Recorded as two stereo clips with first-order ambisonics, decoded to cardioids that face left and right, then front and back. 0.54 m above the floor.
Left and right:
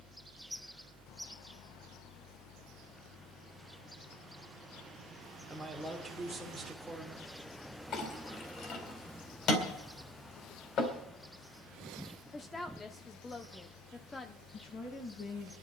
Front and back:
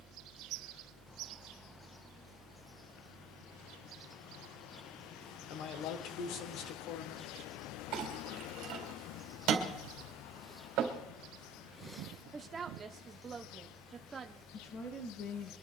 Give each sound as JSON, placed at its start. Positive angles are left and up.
{"t": 5.5, "sound": "a man speaking", "azimuth_deg": -5, "distance_m": 1.8}
{"t": 7.9, "sound": "a clink", "azimuth_deg": 145, "distance_m": 2.5}
{"t": 12.3, "sound": "a woman speaking", "azimuth_deg": 145, "distance_m": 0.6}
{"t": 14.5, "sound": "a woman speaking", "azimuth_deg": 40, "distance_m": 10.0}